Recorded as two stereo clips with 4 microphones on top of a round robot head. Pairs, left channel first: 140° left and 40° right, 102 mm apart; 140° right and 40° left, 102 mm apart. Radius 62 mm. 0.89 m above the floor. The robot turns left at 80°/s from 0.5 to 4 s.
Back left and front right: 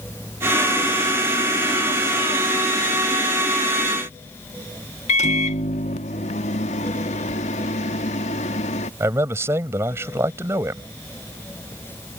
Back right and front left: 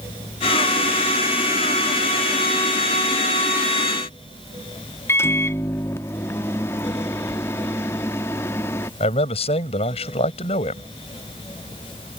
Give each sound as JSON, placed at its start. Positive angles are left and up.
{"t": 5.1, "sound": "a microwave", "azimuth_deg": 155}
{"t": 9.0, "sound": "a man speaking", "azimuth_deg": -110}